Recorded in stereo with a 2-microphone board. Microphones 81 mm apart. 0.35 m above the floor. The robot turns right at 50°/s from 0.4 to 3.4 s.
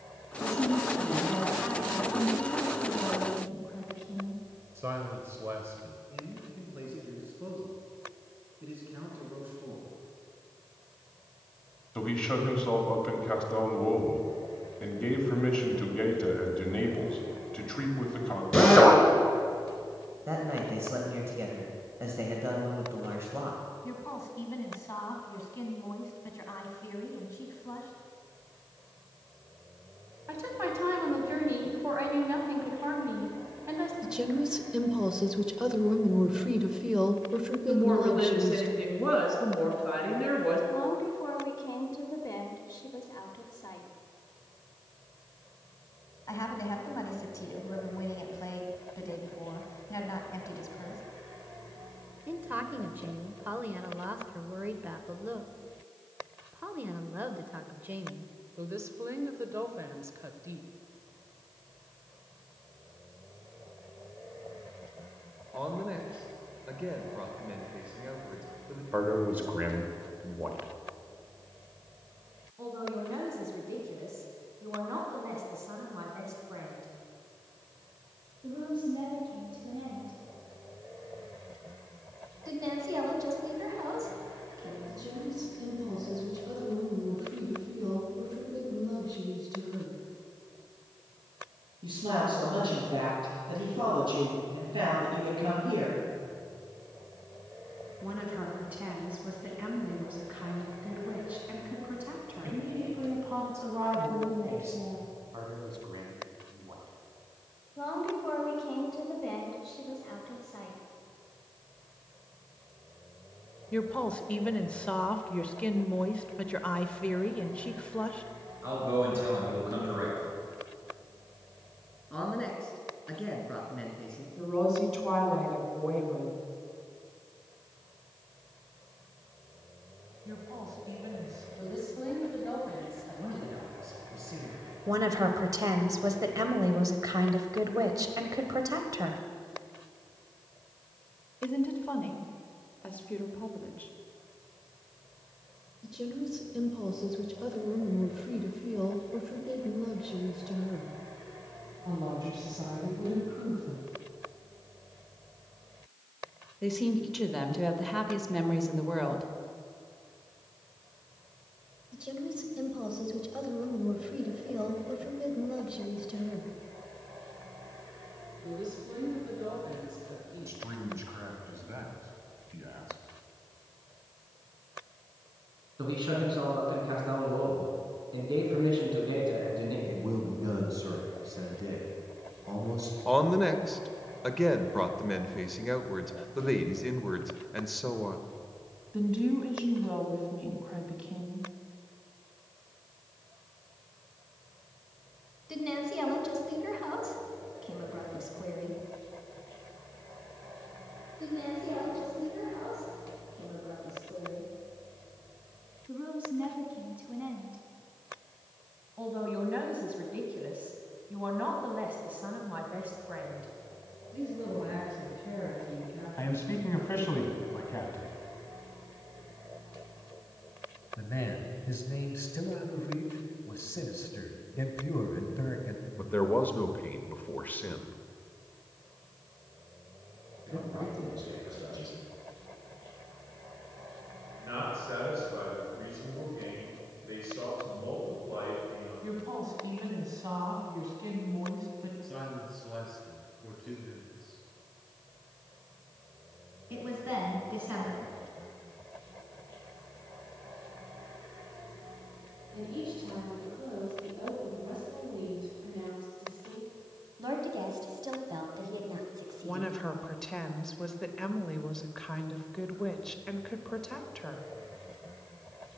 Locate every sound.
0.4 s a woman speaking: 125° left, 3 m; by 2.0 s 155° right, 3 m
2.1 s a woman speaking: 105° left, 3.5 m; by 4.4 s 170° left, 3.5 m
4.8 s a man speaking: 35° right (ahead or behind), 1.0 m
6.1 s a man speaking: 25° right (ahead or behind), 3.5 m
11.9 s a man speaking: 10° left (ahead or behind), 2.0 m
18.5 s a drill: 5° left (ahead or behind), 2.5 m
20.3 s a man speaking: 35° right (ahead or behind), 1.8 m
23.8 s a woman speaking: 30° left (ahead or behind), 2.5 m
30.3 s a woman speaking: 35° right (ahead or behind), 2.5 m
34.0 s a woman speaking: 10° right (ahead or behind), 0.9 m
37.7 s a woman speaking: 10° right (ahead or behind), 3 m
40.7 s a woman speaking: 35° left (ahead or behind), 1.1 m
46.3 s a woman speaking: 40° left (ahead or behind), 1.8 m
52.3 s a woman speaking: 25° right (ahead or behind), 0.9 m
58.6 s a woman speaking: 35° right (ahead or behind), 0.9 m
65.5 s a woman speaking: 15° right (ahead or behind), 1.3 m
68.9 s a man speaking: 25° right (ahead or behind), 1.4 m
72.6 s a man speaking: 40° right (ahead or behind), 3 m
78.4 s a woman speaking: 80° right, 5.5 m
82.5 s a woman speaking: 45° right (ahead or behind), 3 m
84.9 s a woman speaking: 55° right (ahead or behind), 5 m
91.8 s a man speaking: 80° right, 6 m
98.0 s a woman speaking: 20° right (ahead or behind), 3.5 m
102.4 s a woman speaking: 35° right (ahead or behind), 3 m
105.3 s a man speaking: 65° right (ahead or behind), 2.5 m
107.8 s a woman speaking: centre (ahead or behind), 2 m
113.7 s a woman speaking: 15° left (ahead or behind), 0.8 m
118.6 s a man speaking: 30° right (ahead or behind), 5 m
122.1 s a woman speaking: 5° left (ahead or behind), 3.5 m
124.4 s a woman speaking: centre (ahead or behind), 3 m
130.2 s a woman speaking: 45° right (ahead or behind), 2 m
131.6 s a woman speaking: 10° left (ahead or behind), 2.5 m
133.2 s a man speaking: 40° right (ahead or behind), 5 m
134.9 s a woman speaking: 50° right (ahead or behind), 1.3 m
141.4 s a woman speaking: 20° left (ahead or behind), 1.2 m
145.8 s a woman speaking: 5° right (ahead or behind), 1.1 m
151.8 s a woman speaking: 55° right (ahead or behind), 2 m
156.6 s a woman speaking: centre (ahead or behind), 1.1 m
161.9 s a woman speaking: 15° right (ahead or behind), 1.8 m
168.4 s a woman speaking: 60° right (ahead or behind), 6 m
170.4 s a man speaking: 35° right (ahead or behind), 2 m
175.8 s a man speaking: 65° right (ahead or behind), 4 m
179.9 s a man speaking: 50° right (ahead or behind), 2.5 m
183.1 s a woman speaking: centre (ahead or behind), 0.8 m
188.9 s a woman speaking: 15° right (ahead or behind), 2 m
195.5 s a woman speaking: 10° right (ahead or behind), 2.5 m
201.2 s a woman speaking: 45° right (ahead or behind), 4 m
205.9 s a woman speaking: 20° right (ahead or behind), 2.5 m
209.0 s a man speaking: 20° right (ahead or behind), 2.5 m
214.1 s a man speaking: 30° right (ahead or behind), 4 m
216.2 s a man speaking: 30° left (ahead or behind), 2.5 m
221.0 s a man speaking: 30° left (ahead or behind), 1.8 m
226.0 s a man speaking: 25° left (ahead or behind), 0.9 m
230.5 s a man speaking: 60° right (ahead or behind), 5.5 m
234.4 s a man speaking: 35° right (ahead or behind), 5.5 m
239.0 s a woman speaking: 50° right (ahead or behind), 2.5 m
242.0 s a man speaking: centre (ahead or behind), 5.5 m
246.7 s a woman speaking: 25° right (ahead or behind), 4 m
252.5 s a woman speaking: 80° right, 6 m
257.2 s a woman speaking: 55° right (ahead or behind), 2 m
259.4 s a woman speaking: 5° left (ahead or behind), 1.0 m